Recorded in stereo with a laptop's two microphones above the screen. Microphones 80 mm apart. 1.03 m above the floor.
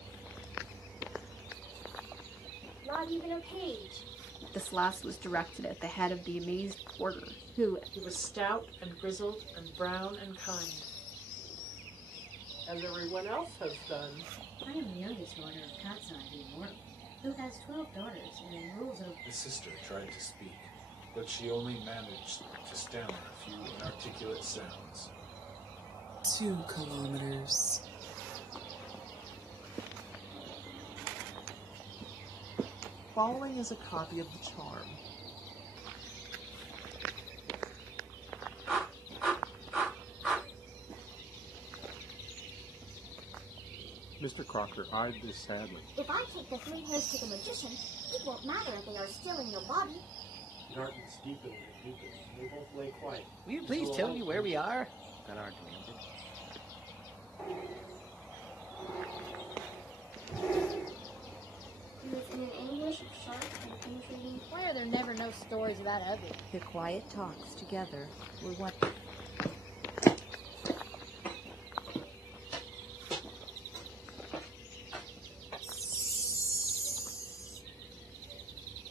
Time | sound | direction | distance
2.8 | a woman speaking | 10° right (ahead or behind) | 3.5 m
4.5 | a woman speaking | 15° left (ahead or behind) | 1.4 m
8.0 | a woman speaking | 10° left (ahead or behind) | 2.5 m
12.7 | a woman speaking | 5° right (ahead or behind) | 3 m
14.7 | a woman speaking | 20° left (ahead or behind) | 7 m
19.2 | a man speaking | 10° right (ahead or behind) | 4 m
26.2 | a woman speaking | 50° right (ahead or behind) | 1.1 m
33.2 | a woman speaking | 40° left (ahead or behind) | 0.8 m
38.7 | a clap | centre (ahead or behind) | 4.5 m
44.2 | a man speaking | 70° left (ahead or behind) | 0.5 m
46.0 | a woman speaking | 50° right (ahead or behind) | 1.5 m
50.7 | a man speaking | 5° right (ahead or behind) | 7 m
53.5 | a man speaking | 5° right (ahead or behind) | 0.5 m
57.4 | breathing | 5° left (ahead or behind) | 4.5 m
62.0 | a woman speaking | 5° left (ahead or behind) | 5.5 m
64.5 | a woman speaking | 60° left (ahead or behind) | 0.6 m
66.5 | a woman speaking | 15° left (ahead or behind) | 0.7 m
68.8 | footsteps | 15° left (ahead or behind) | 2.5 m
75.6 | a chime | 35° left (ahead or behind) | 1.0 m